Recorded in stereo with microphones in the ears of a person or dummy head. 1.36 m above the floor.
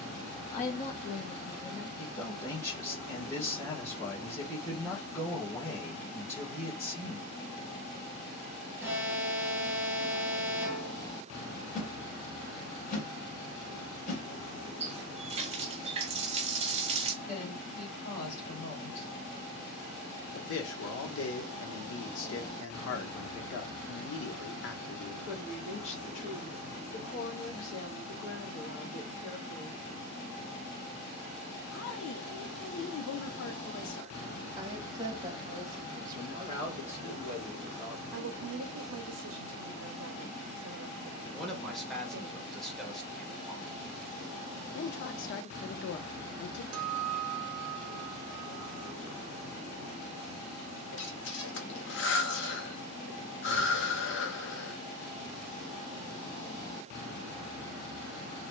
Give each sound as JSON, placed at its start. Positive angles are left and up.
{"t": 0.5, "sound": "a woman speaking", "side_deg": 45, "distance_m": 1.0}
{"t": 2.0, "sound": "a man speaking", "side_deg": 15, "distance_m": 1.4}
{"t": 8.8, "sound": "an alarm", "side_deg": -10, "distance_m": 1.1}
{"t": 11.7, "sound": "a whoosh", "side_deg": 45, "distance_m": 2.5}
{"t": 14.8, "sound": "a running tap", "side_deg": -35, "distance_m": 0.6}
{"t": 17.2, "sound": "a woman speaking", "side_deg": 45, "distance_m": 2.0}
{"t": 20.3, "sound": "a man speaking", "side_deg": 75, "distance_m": 0.9}
{"t": 25.3, "sound": "a woman speaking", "side_deg": 45, "distance_m": 1.7}
{"t": 31.7, "sound": "a woman speaking", "side_deg": 70, "distance_m": 0.7}
{"t": 34.6, "sound": "a woman speaking", "side_deg": -20, "distance_m": 1.0}
{"t": 36.1, "sound": "a man speaking", "side_deg": 25, "distance_m": 1.4}
{"t": 38.1, "sound": "a woman speaking", "side_deg": -75, "distance_m": 0.5}
{"t": 41.3, "sound": "a man speaking", "side_deg": 5, "distance_m": 1.1}
{"t": 44.8, "sound": "a woman speaking", "side_deg": 65, "distance_m": 0.6}
{"t": 46.7, "sound": "a guitar", "side_deg": -85, "distance_m": 0.6}
{"t": 50.9, "sound": "breathing", "side_deg": 60, "distance_m": 0.8}